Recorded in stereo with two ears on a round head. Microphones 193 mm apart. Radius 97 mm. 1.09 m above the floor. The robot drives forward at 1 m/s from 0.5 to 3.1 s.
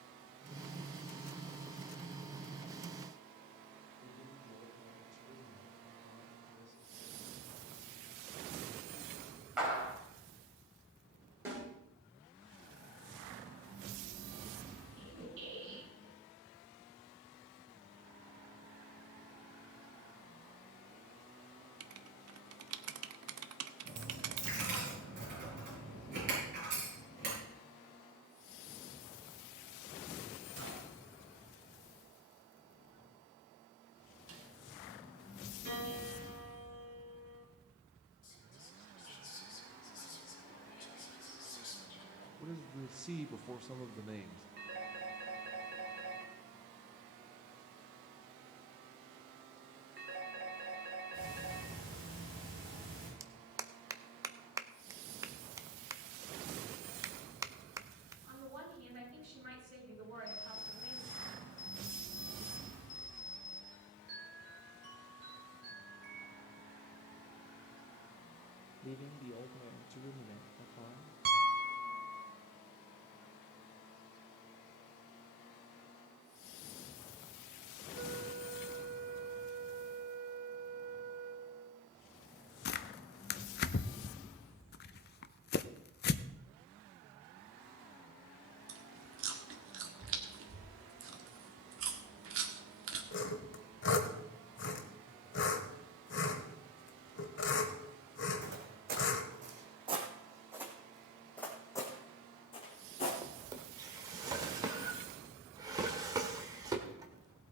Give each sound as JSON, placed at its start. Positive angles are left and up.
{"t": 4.0, "sound": "a man speaking", "side_deg": -35, "distance_m": 6.0}
{"t": 9.6, "sound": "a clap", "side_deg": -5, "distance_m": 5.0}
{"t": 11.4, "sound": "a snare drum", "side_deg": -15, "distance_m": 8.5}
{"t": 14.9, "sound": "a squeak", "side_deg": -65, "distance_m": 8.5}
{"t": 21.8, "sound": "writing", "side_deg": -75, "distance_m": 0.7}
{"t": 23.9, "sound": "a dropped coin", "side_deg": -50, "distance_m": 8.0}
{"t": 30.6, "sound": "a gunshot", "side_deg": -70, "distance_m": 3.5}
{"t": 34.3, "sound": "a snare drum", "side_deg": -65, "distance_m": 2.5}
{"t": 35.6, "sound": "a piano", "side_deg": -40, "distance_m": 6.5}
{"t": 38.2, "sound": "whispering", "side_deg": 40, "distance_m": 4.5}
{"t": 42.4, "sound": "a man speaking", "side_deg": -5, "distance_m": 0.6}
{"t": 44.6, "sound": "a phone ringing", "side_deg": -45, "distance_m": 2.5}
{"t": 51.1, "sound": "ticking", "side_deg": -65, "distance_m": 7.0}
{"t": 53.2, "sound": "a clap", "side_deg": -15, "distance_m": 0.6}
{"t": 58.2, "sound": "a woman speaking", "side_deg": -35, "distance_m": 8.5}
{"t": 60.3, "sound": "an alarm clock", "side_deg": 60, "distance_m": 1.9}
{"t": 63.7, "sound": "a chime", "side_deg": -50, "distance_m": 6.5}
{"t": 68.8, "sound": "a man speaking", "side_deg": 30, "distance_m": 0.5}
{"t": 71.2, "sound": "a piano", "side_deg": -45, "distance_m": 1.6}
{"t": 77.9, "sound": "a flute", "side_deg": -40, "distance_m": 0.6}
{"t": 82.7, "sound": "tearing paper", "side_deg": 50, "distance_m": 0.5}
{"t": 88.7, "sound": "chewing", "side_deg": -65, "distance_m": 1.7}
{"t": 93.1, "sound": "sawing", "side_deg": 60, "distance_m": 1.4}
{"t": 98.4, "sound": "footsteps", "side_deg": -55, "distance_m": 2.5}
{"t": 103.2, "sound": "a drawer", "side_deg": -20, "distance_m": 1.4}